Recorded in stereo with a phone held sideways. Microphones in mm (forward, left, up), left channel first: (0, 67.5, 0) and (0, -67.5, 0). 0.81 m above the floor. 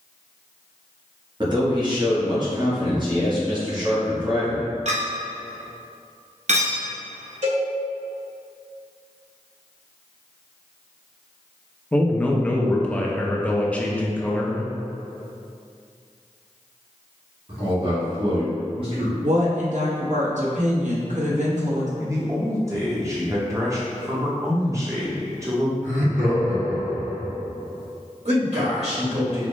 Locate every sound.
1.4 s a man speaking: 35° right (ahead or behind), 1.1 m
4.8 s a clink: 60° right (ahead or behind), 0.6 m
7.4 s a cowbell: 65° right (ahead or behind), 1.9 m
11.9 s a man speaking: 10° left (ahead or behind), 0.5 m
17.5 s a man speaking: 45° right (ahead or behind), 1.7 m
19.2 s a woman speaking: 65° right (ahead or behind), 0.8 m
22.0 s a man speaking: 25° right (ahead or behind), 0.8 m
25.8 s laughter: 60° right (ahead or behind), 1.6 m
28.2 s a man speaking: 60° right (ahead or behind), 1.7 m